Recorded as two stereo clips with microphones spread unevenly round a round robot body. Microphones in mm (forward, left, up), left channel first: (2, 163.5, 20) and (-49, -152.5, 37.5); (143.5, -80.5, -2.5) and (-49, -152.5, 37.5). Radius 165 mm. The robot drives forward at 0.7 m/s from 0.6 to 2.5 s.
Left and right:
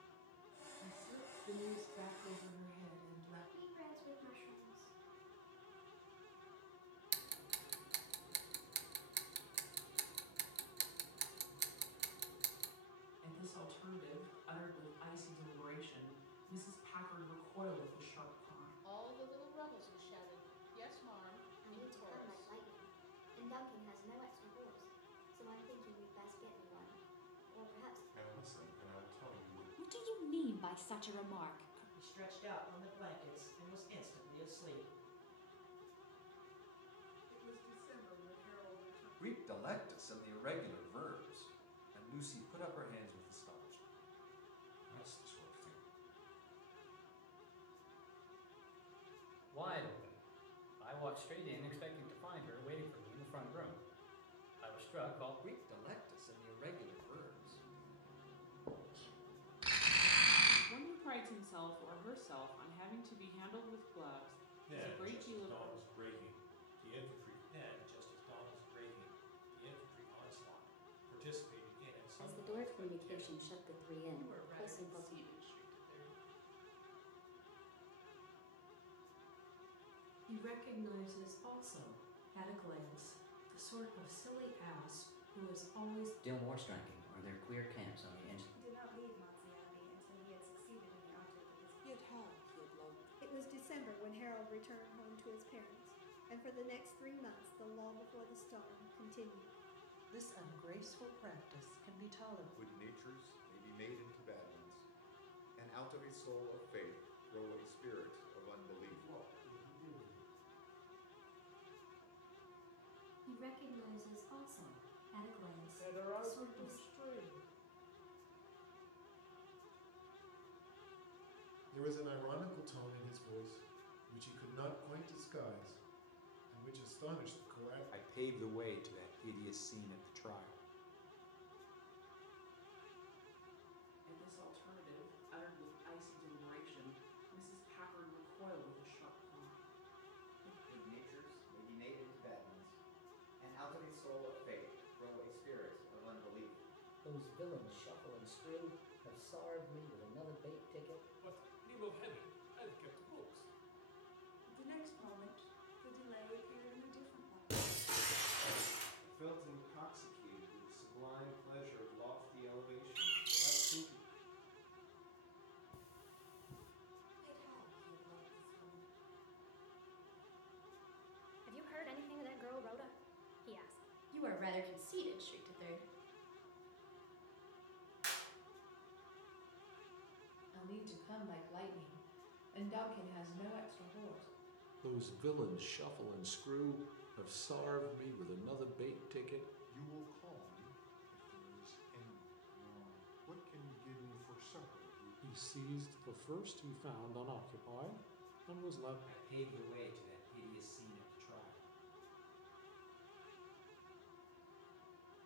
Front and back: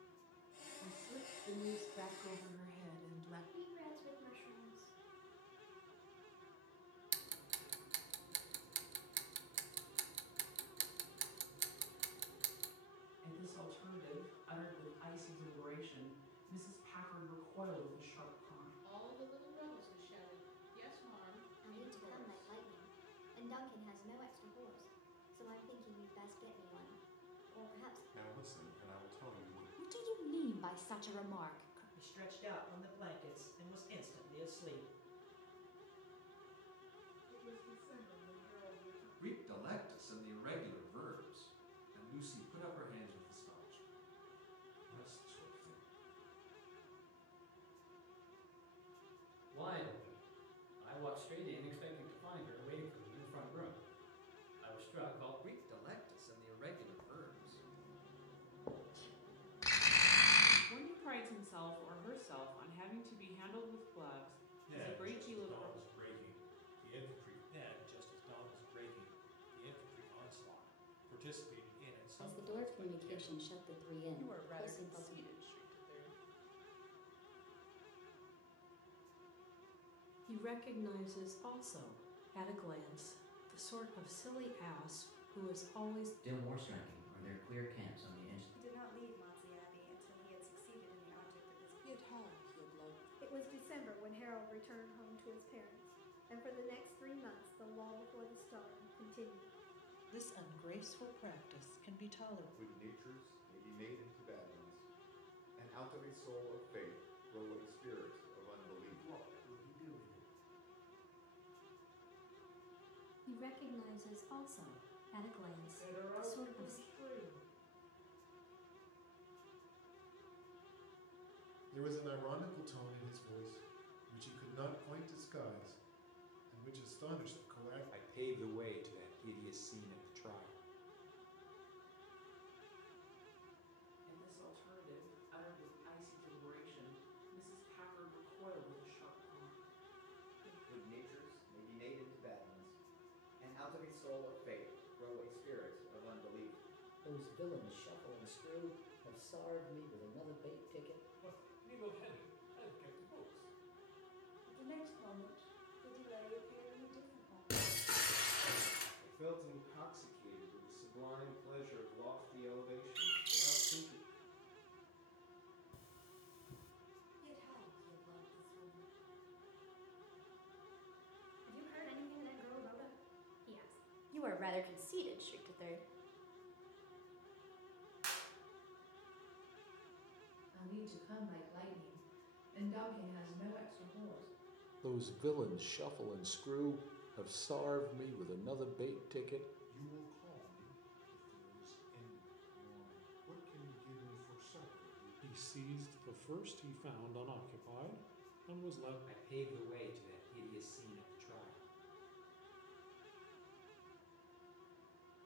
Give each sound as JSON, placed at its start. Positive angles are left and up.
{"t": 0.8, "sound": "a woman speaking", "azimuth_deg": -45, "distance_m": 3.5}
{"t": 3.5, "sound": "a woman speaking", "azimuth_deg": -115, "distance_m": 5.0}
{"t": 7.1, "sound": "ticking", "azimuth_deg": -150, "distance_m": 0.6}
{"t": 13.2, "sound": "a woman speaking", "azimuth_deg": 155, "distance_m": 4.0}
{"t": 18.8, "sound": "a woman speaking", "azimuth_deg": 155, "distance_m": 1.8}
{"t": 21.6, "sound": "a woman speaking", "azimuth_deg": -20, "distance_m": 1.7}
{"t": 28.1, "sound": "a man speaking", "azimuth_deg": -90, "distance_m": 3.0}
{"t": 29.8, "sound": "a woman speaking", "azimuth_deg": 30, "distance_m": 0.8}
{"t": 31.9, "sound": "a man speaking", "azimuth_deg": -105, "distance_m": 4.5}
{"t": 37.3, "sound": "a woman speaking", "azimuth_deg": 110, "distance_m": 2.0}
{"t": 39.2, "sound": "a man speaking", "azimuth_deg": 160, "distance_m": 2.0}
{"t": 44.9, "sound": "a man speaking", "azimuth_deg": 140, "distance_m": 2.5}
{"t": 49.5, "sound": "a man speaking", "azimuth_deg": 165, "distance_m": 2.5}
{"t": 55.4, "sound": "a man speaking", "azimuth_deg": -155, "distance_m": 1.2}
{"t": 57.0, "sound": "writing", "azimuth_deg": -30, "distance_m": 1.3}
{"t": 60.7, "sound": "a woman speaking", "azimuth_deg": 30, "distance_m": 1.0}
{"t": 64.7, "sound": "a man speaking", "azimuth_deg": -170, "distance_m": 4.0}
{"t": 67.5, "sound": "a man speaking", "azimuth_deg": -105, "distance_m": 2.5}
{"t": 72.2, "sound": "a woman speaking", "azimuth_deg": 10, "distance_m": 1.2}
{"t": 74.2, "sound": "a woman speaking", "azimuth_deg": -50, "distance_m": 1.7}
{"t": 80.3, "sound": "a woman speaking", "azimuth_deg": -55, "distance_m": 1.6}
{"t": 86.2, "sound": "a man speaking", "azimuth_deg": 150, "distance_m": 1.5}
{"t": 88.5, "sound": "a woman speaking", "azimuth_deg": -30, "distance_m": 3.0}
{"t": 91.8, "sound": "a woman speaking", "azimuth_deg": 30, "distance_m": 1.0}
{"t": 93.2, "sound": "a woman speaking", "azimuth_deg": 65, "distance_m": 0.9}
{"t": 100.1, "sound": "a woman speaking", "azimuth_deg": -15, "distance_m": 1.2}
{"t": 102.6, "sound": "a man speaking", "azimuth_deg": 105, "distance_m": 1.3}
{"t": 108.8, "sound": "a man speaking", "azimuth_deg": -55, "distance_m": 3.5}
{"t": 113.3, "sound": "a woman speaking", "azimuth_deg": -55, "distance_m": 3.0}
{"t": 115.8, "sound": "a woman speaking", "azimuth_deg": 145, "distance_m": 1.3}
{"t": 121.7, "sound": "a man speaking", "azimuth_deg": -145, "distance_m": 1.9}
{"t": 127.9, "sound": "a man speaking", "azimuth_deg": 125, "distance_m": 0.8}
{"t": 134.1, "sound": "a woman speaking", "azimuth_deg": 180, "distance_m": 4.5}
{"t": 140.7, "sound": "a man speaking", "azimuth_deg": -115, "distance_m": 4.0}
{"t": 147.0, "sound": "a man speaking", "azimuth_deg": -5, "distance_m": 1.4}
{"t": 151.2, "sound": "a man speaking", "azimuth_deg": 85, "distance_m": 1.3}
{"t": 154.5, "sound": "a woman speaking", "azimuth_deg": 65, "distance_m": 1.4}
{"t": 157.5, "sound": "breaking glass", "azimuth_deg": -25, "distance_m": 2.0}
{"t": 159.0, "sound": "a man speaking", "azimuth_deg": -115, "distance_m": 4.5}
{"t": 162.9, "sound": "a bird", "azimuth_deg": -140, "distance_m": 1.4}
{"t": 165.7, "sound": "cutlery clinking", "azimuth_deg": 10, "distance_m": 1.1}
{"t": 167.2, "sound": "a woman speaking", "azimuth_deg": -145, "distance_m": 3.5}
{"t": 171.5, "sound": "a woman speaking", "azimuth_deg": 165, "distance_m": 1.2}
{"t": 174.1, "sound": "a woman speaking", "azimuth_deg": -70, "distance_m": 1.4}
{"t": 178.0, "sound": "a clap", "azimuth_deg": -160, "distance_m": 1.8}
{"t": 180.5, "sound": "a woman speaking", "azimuth_deg": 145, "distance_m": 1.7}
{"t": 184.8, "sound": "a man speaking", "azimuth_deg": -85, "distance_m": 1.0}
{"t": 189.7, "sound": "a man speaking", "azimuth_deg": 155, "distance_m": 1.3}
{"t": 195.2, "sound": "a man speaking", "azimuth_deg": -165, "distance_m": 0.8}
{"t": 199.1, "sound": "a man speaking", "azimuth_deg": -120, "distance_m": 4.5}